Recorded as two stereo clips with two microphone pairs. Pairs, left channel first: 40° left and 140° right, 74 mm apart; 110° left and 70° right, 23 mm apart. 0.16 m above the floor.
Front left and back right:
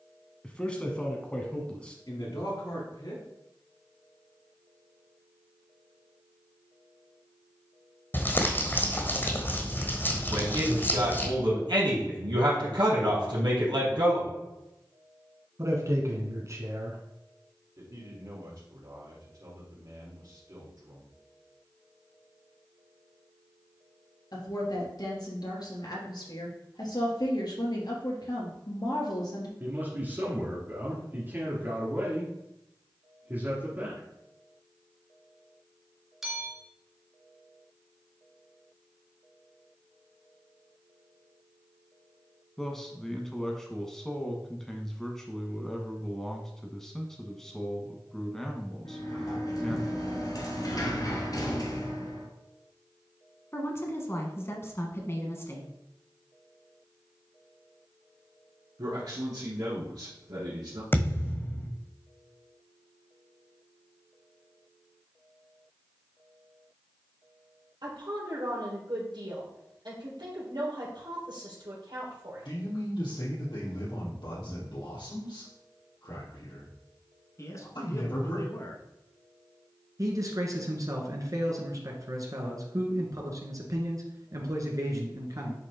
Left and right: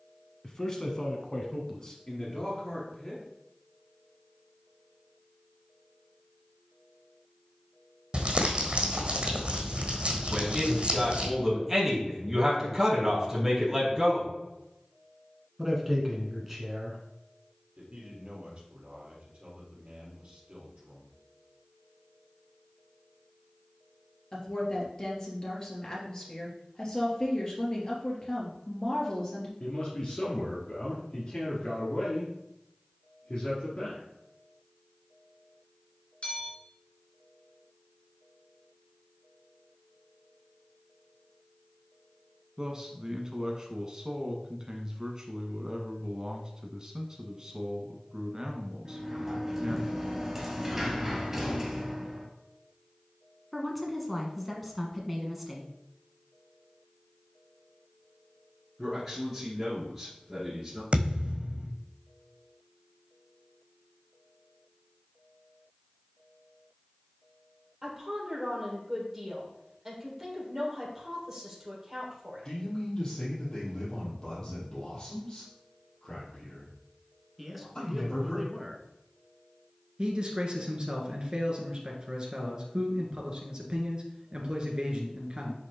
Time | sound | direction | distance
0.4 | a man speaking | 105° left | 1.1 m
2.1 | a man speaking | 55° left | 3.5 m
8.1 | crumpling | 25° right | 1.4 m
10.3 | a man speaking | 150° right | 4 m
15.6 | a man speaking | 140° right | 1.3 m
17.8 | a man speaking | 110° right | 4 m
24.3 | a woman speaking | 60° left | 2.5 m
29.6 | a man speaking | 160° left | 2 m
36.2 | a bell | 135° left | 2 m
42.6 | a man speaking | 45° right | 1.2 m
48.9 | a sliding door | 10° left | 1.9 m
53.5 | a woman speaking | 25° left | 1.2 m
58.8 | a man speaking | 145° right | 2.5 m
60.9 | a thud | 20° right | 1.4 m
67.8 | a woman speaking | 145° right | 3.5 m
72.5 | a man speaking | 55° left | 4 m
77.4 | a man speaking | 20° left | 1.4 m
80.0 | a man speaking | 115° right | 1.7 m